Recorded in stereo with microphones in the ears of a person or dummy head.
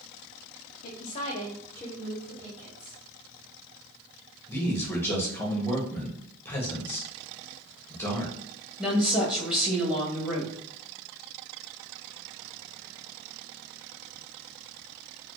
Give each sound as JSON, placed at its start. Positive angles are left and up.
{"t": 0.8, "sound": "a woman speaking", "side_deg": 55, "distance_m": 0.7}
{"t": 4.5, "sound": "a man speaking", "side_deg": 10, "distance_m": 1.6}
{"t": 8.8, "sound": "a woman speaking", "side_deg": -5, "distance_m": 1.5}